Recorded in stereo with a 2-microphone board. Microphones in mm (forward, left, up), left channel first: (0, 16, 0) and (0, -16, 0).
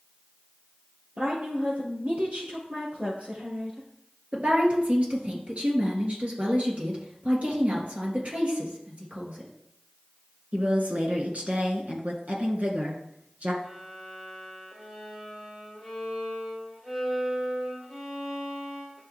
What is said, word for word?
But I knew her the minute she took my cloak, said Henrietta. But Barrington seems to think that you managed as well as you did by getting outside the traces, as he calls it. He rose later each day, and with ebbing vigour, Jack...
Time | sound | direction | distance
1.2 | a woman speaking | 50° right (ahead or behind) | 3.5 m
4.3 | a woman speaking | 50° right (ahead or behind) | 3 m
10.5 | a woman speaking | 50° right (ahead or behind) | 2 m
13.6 | a violin | 20° right (ahead or behind) | 3.5 m